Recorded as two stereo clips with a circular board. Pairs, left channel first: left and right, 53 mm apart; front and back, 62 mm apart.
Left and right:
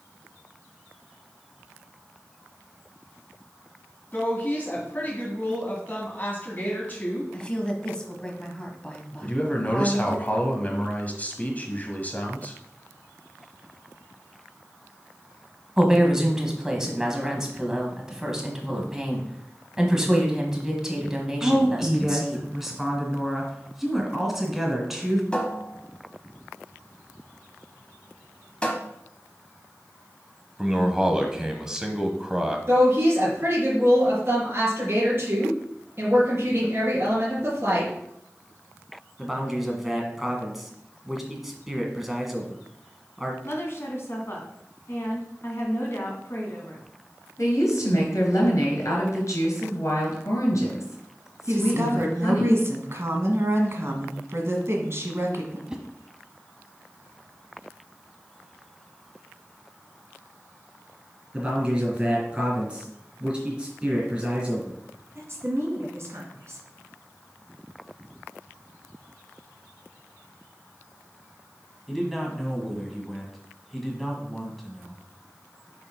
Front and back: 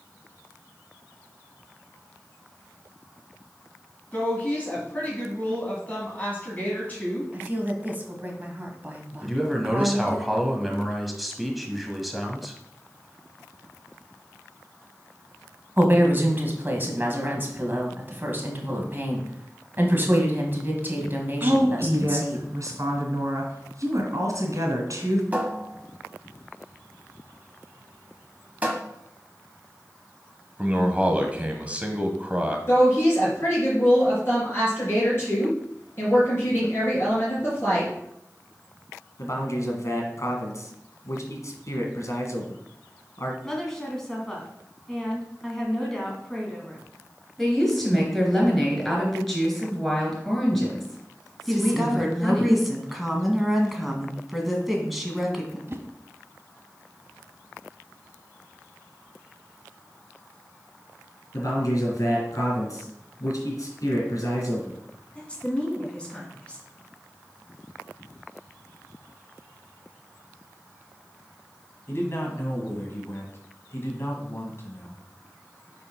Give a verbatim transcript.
Bogies, a pretty good rule of thumb astrogator too. I feel that this will break my heart by and by. Do you ever notice how hollow a memorized speech usually sounds? Aubert resumed his place at Mazarin's pillow at the first interval of pain, and persuaded him to dictate a donation. Oh, Edith, responded Nora, you are altogether too... From Norhala came a single cry. Bogies, a pretty good rule of thumb astrogator too, and we're computing every element of the flight. The boundaries of that province, which each spirit presides over, are... Mother shut herself up, and, I have no doubt, prayed over it. They used to make their lemonade out of the juice of wild oranges. He discovered no reason, common or uncommon, for the things she recognized. The boundaries of that province, which each spirit presides over. That's the meaning of his boundaries. He did not know whither he went. He did not want to know.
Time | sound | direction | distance
4.1 | a woman speaking | 50° left | 2.0 m
7.3 | a woman speaking | 150° left | 1.3 m
9.2 | a man speaking | 90° left | 1.3 m
15.8 | a woman speaking | 160° right | 1.3 m
21.4 | a woman speaking | 175° right | 2 m
25.3 | a cupboard door | 140° left | 1.2 m
30.6 | a man speaking | 150° right | 1.1 m
32.7 | a woman speaking | 45° right | 3.5 m
39.2 | a man speaking | 5° right | 1.5 m
43.4 | a woman speaking | 80° left | 2 m
47.4 | a woman speaking | 90° left | 3 m
51.5 | a woman speaking | 90° right | 1.5 m
55.7 | a whoosh | 160° right | 0.7 m
61.3 | a man speaking | 20° right | 3.5 m
65.2 | a woman speaking | 70° right | 2.5 m
71.9 | a man speaking | 5° left | 1.7 m